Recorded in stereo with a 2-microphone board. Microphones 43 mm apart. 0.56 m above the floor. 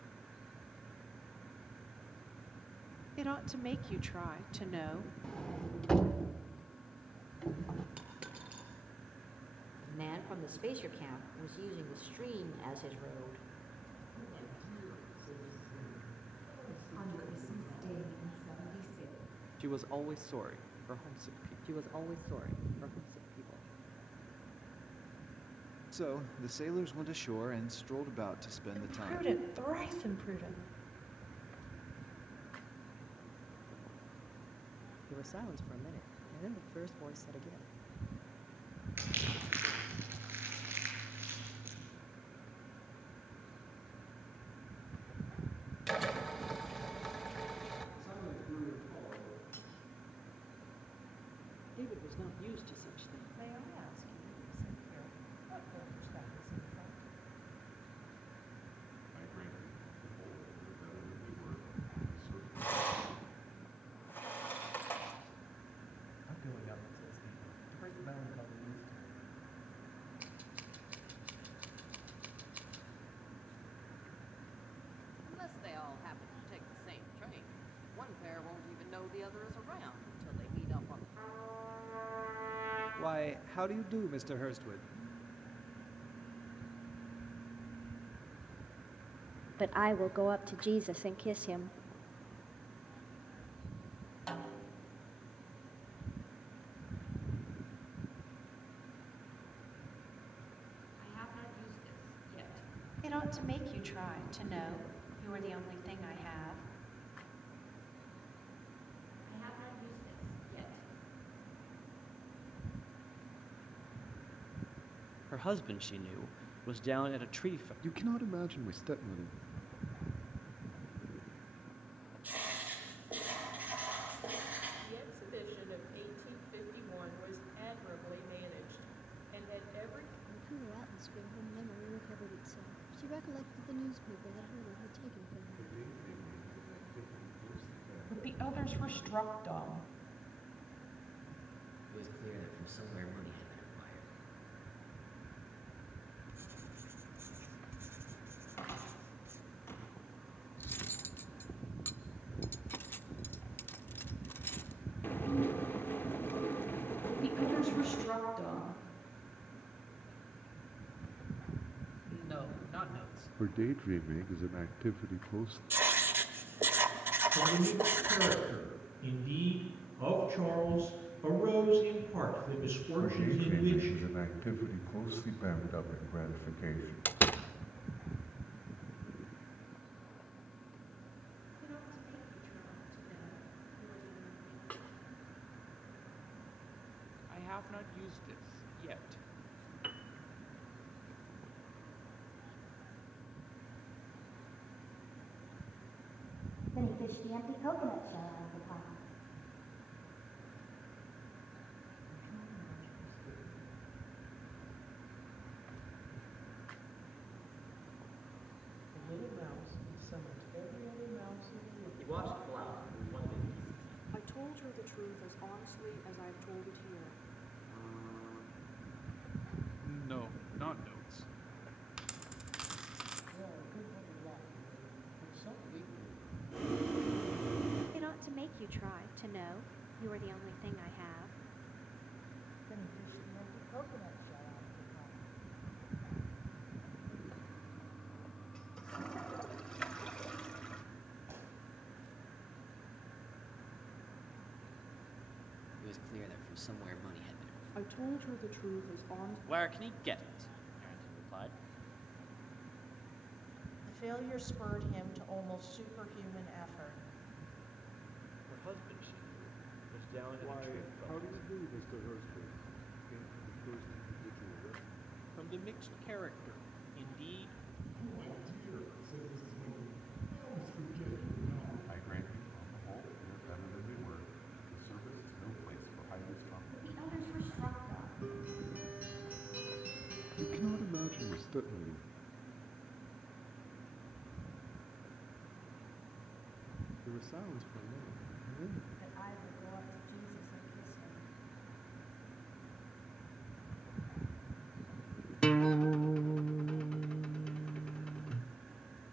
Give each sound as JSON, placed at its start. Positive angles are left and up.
{"t": 3.2, "sound": "a woman speaking", "side_deg": -15, "distance_m": 1.0}
{"t": 5.2, "sound": "a sliding door", "side_deg": 15, "distance_m": 1.4}
{"t": 8.0, "sound": "a dropped coin", "side_deg": -35, "distance_m": 4.0}
{"t": 9.8, "sound": "a woman speaking", "side_deg": -35, "distance_m": 1.7}
{"t": 14.1, "sound": "a man speaking", "side_deg": -35, "distance_m": 6.5}
{"t": 17.0, "sound": "a woman speaking", "side_deg": -5, "distance_m": 5.0}
{"t": 19.6, "sound": "a man speaking", "side_deg": -25, "distance_m": 0.8}
{"t": 21.6, "sound": "a man speaking", "side_deg": -45, "distance_m": 0.9}
{"t": 25.9, "sound": "a man speaking", "side_deg": -5, "distance_m": 0.7}
{"t": 28.8, "sound": "a woman speaking", "side_deg": -20, "distance_m": 2.5}
{"t": 35.1, "sound": "a man speaking", "side_deg": 5, "distance_m": 0.7}
{"t": 39.0, "sound": "crumpling", "side_deg": -60, "distance_m": 6.5}
{"t": 45.9, "sound": "a drill", "side_deg": -5, "distance_m": 3.0}
{"t": 48.0, "sound": "a man speaking", "side_deg": 0, "distance_m": 5.0}
{"t": 49.5, "sound": "cutlery clinking", "side_deg": 65, "distance_m": 3.0}
{"t": 51.8, "sound": "a woman speaking", "side_deg": 30, "distance_m": 1.6}
{"t": 53.4, "sound": "a woman speaking", "side_deg": -70, "distance_m": 3.5}
{"t": 59.1, "sound": "a man speaking", "side_deg": -40, "distance_m": 6.0}
{"t": 62.5, "sound": "a rattle", "side_deg": 50, "distance_m": 8.5}
{"t": 66.3, "sound": "a man speaking", "side_deg": 70, "distance_m": 3.5}
{"t": 70.2, "sound": "scissors", "side_deg": -45, "distance_m": 2.0}
{"t": 75.3, "sound": "a woman speaking", "side_deg": -15, "distance_m": 1.5}
{"t": 81.2, "sound": "a trumpet", "side_deg": -85, "distance_m": 6.0}
{"t": 83.0, "sound": "a man speaking", "side_deg": 0, "distance_m": 0.8}
{"t": 84.9, "sound": "a phone buzzing", "side_deg": 60, "distance_m": 8.0}
{"t": 89.6, "sound": "a woman speaking", "side_deg": -30, "distance_m": 0.7}
{"t": 94.3, "sound": "a snare drum", "side_deg": 10, "distance_m": 3.0}
{"t": 101.0, "sound": "a woman speaking", "side_deg": 30, "distance_m": 6.0}
{"t": 103.0, "sound": "a woman speaking", "side_deg": -5, "distance_m": 4.0}
{"t": 109.2, "sound": "a woman speaking", "side_deg": -65, "distance_m": 8.5}
{"t": 115.3, "sound": "a man speaking", "side_deg": 15, "distance_m": 0.6}
{"t": 117.8, "sound": "a man speaking", "side_deg": -25, "distance_m": 0.6}
{"t": 122.2, "sound": "writing", "side_deg": -35, "distance_m": 6.0}
{"t": 124.8, "sound": "a woman speaking", "side_deg": -70, "distance_m": 3.0}
{"t": 130.3, "sound": "a woman speaking", "side_deg": -10, "distance_m": 0.8}
{"t": 135.6, "sound": "a man speaking", "side_deg": -50, "distance_m": 9.0}
{"t": 138.1, "sound": "a woman speaking", "side_deg": 35, "distance_m": 3.0}
{"t": 141.9, "sound": "a man speaking", "side_deg": -65, "distance_m": 6.5}
{"t": 146.3, "sound": "writing", "side_deg": -70, "distance_m": 1.5}
{"t": 148.6, "sound": "a cupboard door", "side_deg": 75, "distance_m": 5.0}
{"t": 150.6, "sound": "cutlery clinking", "side_deg": 60, "distance_m": 0.6}
{"t": 155.0, "sound": "dishes clattering", "side_deg": 55, "distance_m": 1.0}
{"t": 157.1, "sound": "a woman speaking", "side_deg": 5, "distance_m": 10.0}
{"t": 162.1, "sound": "a man speaking", "side_deg": -20, "distance_m": 2.5}
{"t": 163.4, "sound": "a man speaking", "side_deg": -30, "distance_m": 0.7}
{"t": 165.7, "sound": "writing", "side_deg": -65, "distance_m": 1.3}
{"t": 167.3, "sound": "a man speaking", "side_deg": -80, "distance_m": 8.5}
{"t": 173.0, "sound": "a man speaking", "side_deg": 70, "distance_m": 3.0}
{"t": 177.1, "sound": "a door slam", "side_deg": 50, "distance_m": 0.9}
{"t": 181.6, "sound": "a woman speaking", "side_deg": -55, "distance_m": 8.0}
{"t": 184.7, "sound": "a snare drum", "side_deg": 30, "distance_m": 3.0}
{"t": 187.3, "sound": "a woman speaking", "side_deg": -10, "distance_m": 1.1}
{"t": 189.8, "sound": "a piano", "side_deg": -40, "distance_m": 0.9}
{"t": 196.8, "sound": "a woman speaking", "side_deg": 60, "distance_m": 4.0}
{"t": 202.1, "sound": "a man speaking", "side_deg": -70, "distance_m": 3.5}
{"t": 208.9, "sound": "a woman speaking", "side_deg": -65, "distance_m": 4.0}
{"t": 212.0, "sound": "a man speaking", "side_deg": -40, "distance_m": 9.0}
{"t": 214.1, "sound": "a woman speaking", "side_deg": 55, "distance_m": 1.9}
{"t": 217.7, "sound": "typing on a keyboard", "side_deg": -10, "distance_m": 3.5}
{"t": 219.8, "sound": "a man speaking", "side_deg": 15, "distance_m": 0.9}
{"t": 222.0, "sound": "a dropped coin", "side_deg": -20, "distance_m": 1.0}
{"t": 223.3, "sound": "a man speaking", "side_deg": -35, "distance_m": 3.5}
{"t": 226.5, "sound": "boiling", "side_deg": -5, "distance_m": 8.0}
{"t": 227.9, "sound": "a woman speaking", "side_deg": -50, "distance_m": 0.9}
{"t": 232.7, "sound": "a woman speaking", "side_deg": 70, "distance_m": 3.0}
{"t": 237.3, "sound": "a toilet flushing", "side_deg": 15, "distance_m": 2.5}
{"t": 241.3, "sound": "a gunshot", "side_deg": -75, "distance_m": 2.5}
{"t": 245.8, "sound": "a man speaking", "side_deg": 0, "distance_m": 1.3}
{"t": 247.8, "sound": "a woman speaking", "side_deg": 45, "distance_m": 1.1}
{"t": 249.5, "sound": "a man speaking", "side_deg": 15, "distance_m": 0.8}
{"t": 253.9, "sound": "a woman speaking", "side_deg": 10, "distance_m": 2.5}
{"t": 258.5, "sound": "a man speaking", "side_deg": -45, "distance_m": 2.0}
{"t": 260.4, "sound": "a man speaking", "side_deg": 45, "distance_m": 1.4}
{"t": 265.4, "sound": "a man speaking", "side_deg": 25, "distance_m": 0.9}
{"t": 267.9, "sound": "a man speaking", "side_deg": -30, "distance_m": 7.5}
{"t": 271.9, "sound": "a man speaking", "side_deg": 55, "distance_m": 3.0}
{"t": 276.7, "sound": "a woman speaking", "side_deg": -45, "distance_m": 4.5}
{"t": 278.2, "sound": "a guitar", "side_deg": -40, "distance_m": 3.5}
{"t": 280.4, "sound": "a man speaking", "side_deg": -15, "distance_m": 0.9}
{"t": 287.1, "sound": "a man speaking", "side_deg": -25, "distance_m": 1.2}
{"t": 289.0, "sound": "a woman speaking", "side_deg": 70, "distance_m": 4.5}
{"t": 295.4, "sound": "a guitar", "side_deg": 25, "distance_m": 0.5}